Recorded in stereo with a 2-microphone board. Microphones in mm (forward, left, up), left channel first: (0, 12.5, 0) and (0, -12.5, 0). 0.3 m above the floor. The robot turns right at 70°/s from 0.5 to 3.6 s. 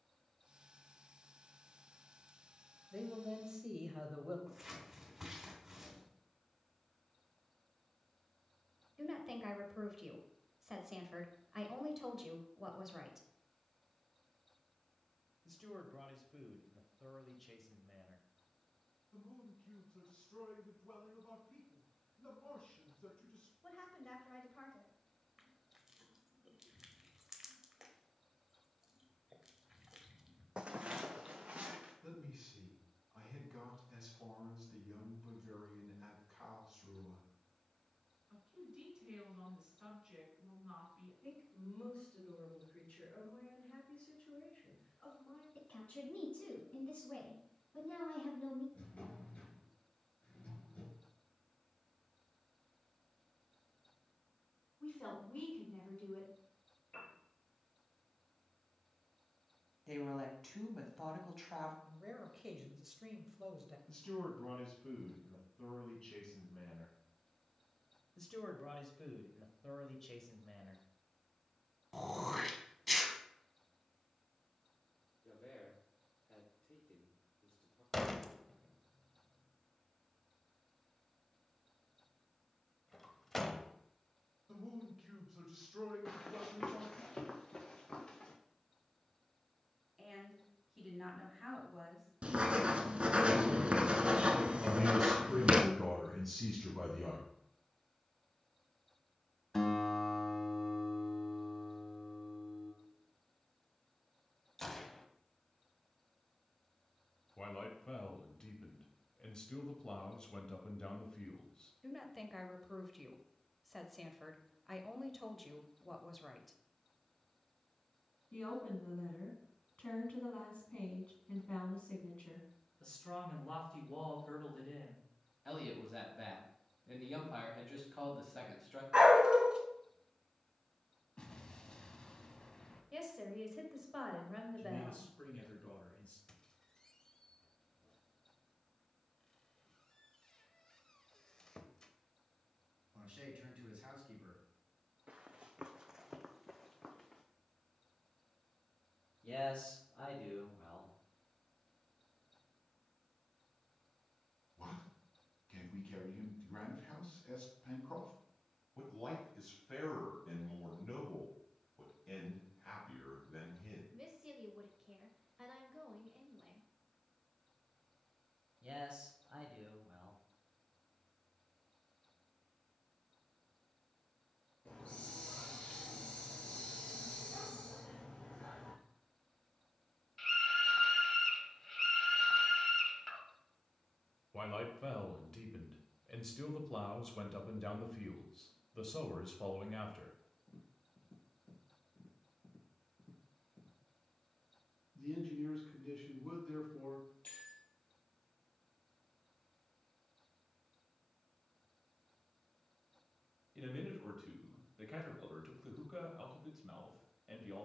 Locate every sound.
2.9 s a man speaking: 165° right, 1.3 m; by 4.4 s 115° right, 1.3 m
4.5 s scissors: 20° right (ahead or behind), 2.5 m
9.0 s a woman speaking: 15° right (ahead or behind), 1.0 m
15.4 s a man speaking: 5° left (ahead or behind), 1.1 m
19.1 s a man speaking: 50° left (ahead or behind), 3.5 m
23.6 s a woman speaking: 30° left (ahead or behind), 1.0 m
25.4 s crushing: 15° right (ahead or behind), 1.0 m
30.6 s footsteps: 50° right (ahead or behind), 0.6 m; by 31.9 s 75° right (ahead or behind), 2 m
32.0 s a man speaking: 5° right (ahead or behind), 2.5 m
38.3 s a woman speaking: 25° right (ahead or behind), 2.5 m
41.2 s a woman speaking: 65° left (ahead or behind), 3 m
45.5 s a woman speaking: 70° left (ahead or behind), 3.5 m
48.7 s a drawer: 75° left (ahead or behind), 2.5 m
54.8 s a woman speaking: 70° left (ahead or behind), 2.5 m
56.9 s a piano: 50° left (ahead or behind), 3.5 m
59.9 s a woman speaking: centre (ahead or behind), 1.5 m
61.8 s a man speaking: 15° right (ahead or behind), 1.2 m
63.9 s a man speaking: 30° left (ahead or behind), 4 m
68.2 s a man speaking: 15° left (ahead or behind), 1.0 m
71.9 s throat clearing: centre (ahead or behind), 1.1 m
75.2 s a man speaking: 70° left (ahead or behind), 3.5 m
77.9 s a door slam: 10° left (ahead or behind), 0.7 m
84.5 s a man speaking: 10° right (ahead or behind), 1.4 m
86.0 s running footsteps: 20° left (ahead or behind), 1.3 m; by 88.3 s 45° left (ahead or behind), 3 m
90.0 s a woman speaking: 5° right (ahead or behind), 2.0 m
92.2 s writing: 60° right (ahead or behind), 0.7 m
94.6 s a man speaking: 10° left (ahead or behind), 2.5 m
99.5 s a guitar: 10° left (ahead or behind), 0.9 m
104.6 s a gunshot: 15° left (ahead or behind), 0.7 m
107.4 s a man speaking: 35° left (ahead or behind), 1.0 m
111.8 s a woman speaking: centre (ahead or behind), 0.9 m
118.3 s a woman speaking: 60° left (ahead or behind), 3 m
122.8 s a man speaking: 35° left (ahead or behind), 4 m
125.5 s a man speaking: 5° left (ahead or behind), 1.9 m
128.9 s a dog barking: 40° right (ahead or behind), 1.3 m
131.2 s an explosion: 40° left (ahead or behind), 0.9 m
132.9 s a woman speaking: 15° right (ahead or behind), 1.4 m
134.6 s a man speaking: 70° left (ahead or behind), 2.5 m
136.3 s a squeak: 30° left (ahead or behind), 0.6 m
142.9 s a man speaking: 55° right (ahead or behind), 2.5 m
145.1 s running footsteps: 65° right (ahead or behind), 1.1 m; by 147.2 s 30° left (ahead or behind), 1.3 m
149.2 s a man speaking: 60° left (ahead or behind), 3.5 m
154.6 s a man speaking: 55° left (ahead or behind), 2 m
158.8 s a man speaking: 30° left (ahead or behind), 1.9 m
163.9 s a woman speaking: 20° right (ahead or behind), 0.9 m
168.6 s a man speaking: 50° right (ahead or behind), 1.4 m
174.7 s a hiss: 75° left (ahead or behind), 2 m
180.2 s a scream: 15° left (ahead or behind), 1.4 m
184.3 s a man speaking: 15° left (ahead or behind), 0.9 m
190.5 s tapping: 55° left (ahead or behind), 3.5 m
194.9 s a man speaking: 15° left (ahead or behind), 3 m
197.2 s a bell: 75° left (ahead or behind), 4.5 m
203.6 s a man speaking: 15° right (ahead or behind), 1.7 m